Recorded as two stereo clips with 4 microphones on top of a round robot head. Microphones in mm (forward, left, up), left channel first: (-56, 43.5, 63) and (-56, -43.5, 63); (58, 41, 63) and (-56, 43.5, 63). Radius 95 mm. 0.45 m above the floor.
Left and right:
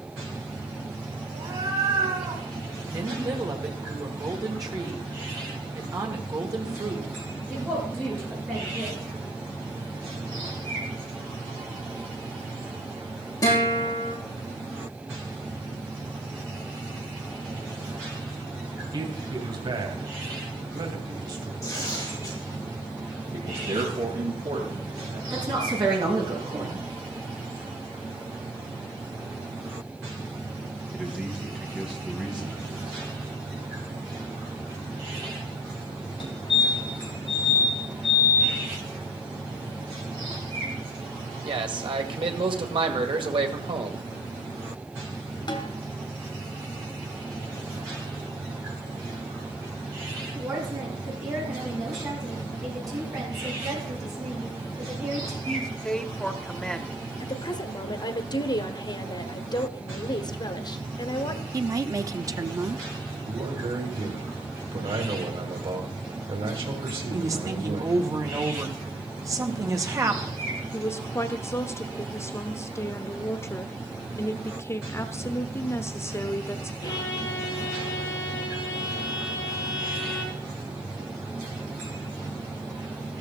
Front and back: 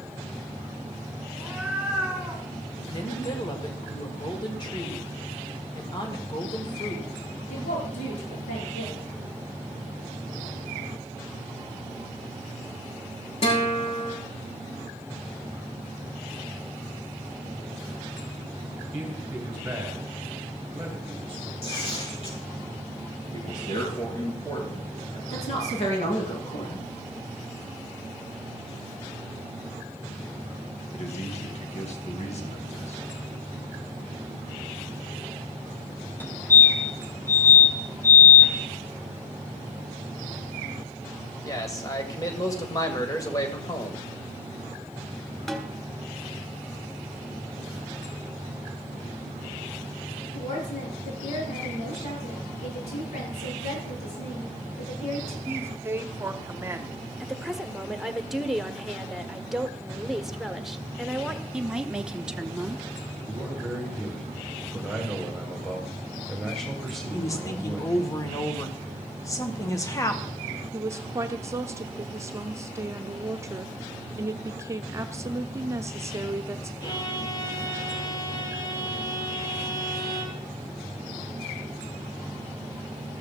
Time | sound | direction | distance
1.3 | a cat meowing | 100° right | 5.5 m
2.9 | a woman speaking | 50° right | 2.5 m
7.5 | a woman speaking | 20° right | 9 m
13.4 | a guitar | 30° left | 9 m
18.9 | a man speaking | 105° right | 3 m
21.6 | tearing paper | 30° left | 6 m
23.3 | a man speaking | 60° right | 7 m
25.3 | a woman speaking | 40° right | 6.5 m
30.9 | a man speaking | 10° right | 3 m
36.2 | a fire alarm | 70° left | 5.5 m
41.4 | a man speaking | 65° right | 1.9 m
45.5 | a snare drum | 85° left | 2 m
50.3 | a woman speaking | 30° right | 8 m
55.5 | a man speaking | 160° left | 1.1 m
57.2 | a woman speaking | 90° left | 1.5 m
61.5 | a woman speaking | 105° right | 0.9 m
63.2 | a man speaking | 90° right | 3.5 m
67.1 | a woman speaking | 55° right | 1.8 m
70.7 | a woman speaking | 130° left | 0.9 m
76.8 | a violin | 40° left | 6.5 m